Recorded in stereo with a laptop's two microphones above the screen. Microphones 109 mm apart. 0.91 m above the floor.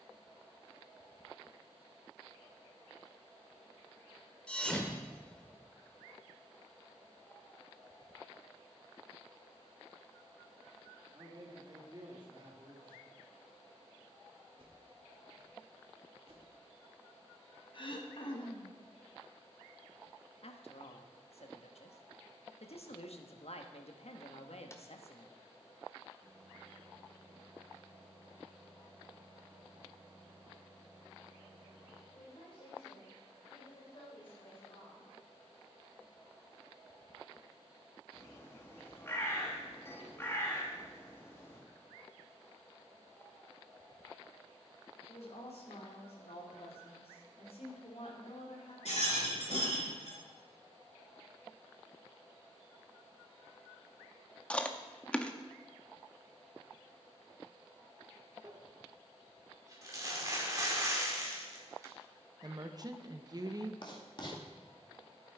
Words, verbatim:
After all, said the Duchess, the dissolutions of life may depend on our way of assessing them. There is much history, even the filthiest ways of all. She was all smiles and all blessings, and seemed to want no other happiness. The merchant in beauty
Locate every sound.
4.5 s a thud: 10° left (ahead or behind), 1.1 m
11.1 s a man speaking: 45° right (ahead or behind), 1.9 m
14.6 s a whoosh: 55° right (ahead or behind), 2.5 m
17.7 s throat clearing: 50° left (ahead or behind), 1.2 m
20.4 s a man speaking: 70° left (ahead or behind), 1.1 m
24.7 s a drawer: 25° left (ahead or behind), 1.4 m
26.2 s a microwave: 15° right (ahead or behind), 1.5 m
32.1 s a woman speaking: 50° left (ahead or behind), 4 m
38.1 s a bird: 25° left (ahead or behind), 1.5 m
45.0 s a woman speaking: 70° left (ahead or behind), 3 m
48.9 s a rattle: 80° left, 4.5 m
54.5 s chewing: 10° left (ahead or behind), 0.6 m
58.4 s crumpling: 30° right (ahead or behind), 2.5 m
62.4 s a woman speaking: 35° right (ahead or behind), 0.6 m
63.8 s writing: 45° left (ahead or behind), 2 m